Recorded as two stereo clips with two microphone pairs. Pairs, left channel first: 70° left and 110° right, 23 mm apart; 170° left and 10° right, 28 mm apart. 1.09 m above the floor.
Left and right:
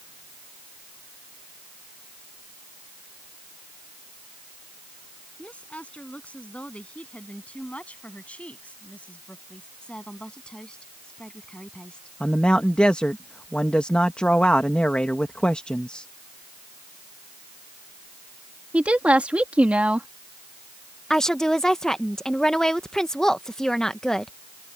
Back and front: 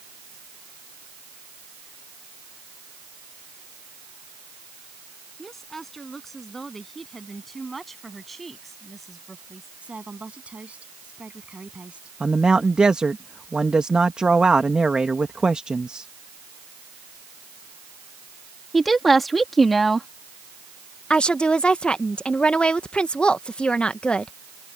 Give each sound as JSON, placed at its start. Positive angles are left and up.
{"t": 5.4, "sound": "a woman speaking", "azimuth_deg": 90}
{"t": 9.8, "sound": "a woman speaking", "azimuth_deg": 25}
{"t": 12.2, "sound": "a man speaking", "azimuth_deg": 40}
{"t": 18.7, "sound": "a woman speaking", "azimuth_deg": -105}
{"t": 21.1, "sound": "a woman speaking", "azimuth_deg": 130}